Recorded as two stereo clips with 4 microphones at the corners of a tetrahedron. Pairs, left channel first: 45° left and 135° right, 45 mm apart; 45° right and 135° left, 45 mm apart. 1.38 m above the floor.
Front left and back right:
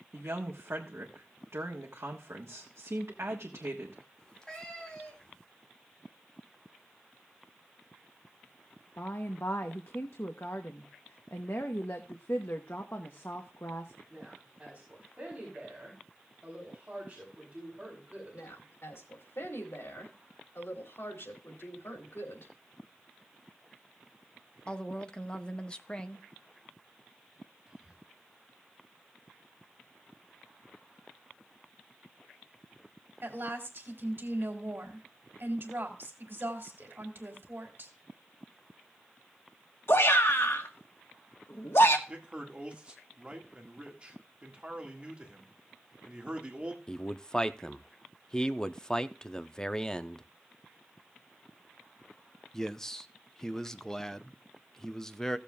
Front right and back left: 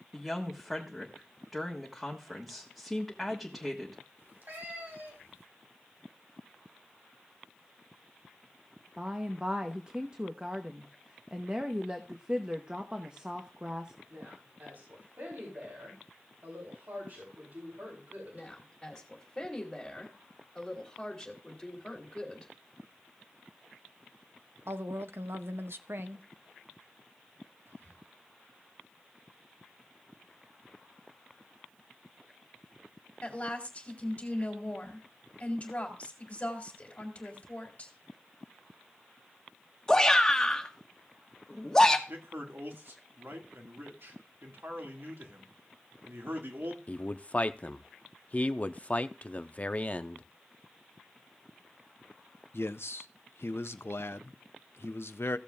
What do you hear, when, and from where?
0.1 s a woman speaking: 135° right, 1.4 m
4.2 s a cat meowing: 115° left, 2.5 m
9.0 s a woman speaking: 70° left, 0.9 m
14.1 s a woman speaking: 155° left, 4 m
18.3 s a woman speaking: 35° left, 3 m
24.7 s a woman speaking: 115° left, 0.7 m
27.7 s whispering: 150° left, 6.5 m
33.2 s a woman speaking: 100° right, 2 m
39.9 s a shout: 30° left, 1.5 m
42.1 s a man speaking: 165° left, 1.9 m
46.9 s a man speaking: 20° right, 0.5 m
52.5 s a man speaking: 30° right, 0.6 m